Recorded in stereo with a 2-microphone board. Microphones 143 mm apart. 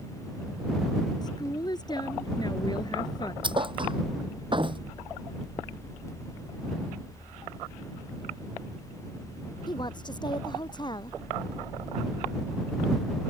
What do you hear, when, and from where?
1.2 s a woman speaking: 30° left (ahead or behind)
3.4 s a thud: 35° right (ahead or behind)
9.7 s a woman speaking: 30° left (ahead or behind)